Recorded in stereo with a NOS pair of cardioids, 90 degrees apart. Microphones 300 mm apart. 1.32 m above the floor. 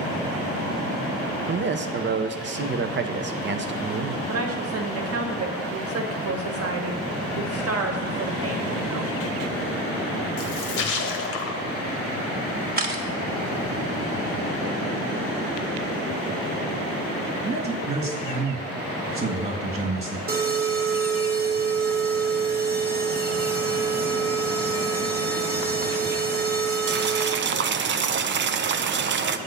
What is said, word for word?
From this arose a singular prejudice against me. But I shall send an account of it to the Ecliptical Society with stars instead of paint. said Doctor Jamison.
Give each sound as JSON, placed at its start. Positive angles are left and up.
{"t": 1.5, "sound": "a man speaking", "azimuth_deg": -40, "distance_m": 0.8}
{"t": 4.3, "sound": "a woman speaking", "azimuth_deg": -50, "distance_m": 1.6}
{"t": 10.4, "sound": "a splash", "azimuth_deg": 50, "distance_m": 1.3}
{"t": 12.8, "sound": "a camera shutter", "azimuth_deg": -30, "distance_m": 1.6}
{"t": 17.4, "sound": "a man speaking", "azimuth_deg": -35, "distance_m": 2.0}
{"t": 20.3, "sound": "an alarm", "azimuth_deg": -35, "distance_m": 1.6}
{"t": 26.9, "sound": "boiling", "azimuth_deg": -40, "distance_m": 0.5}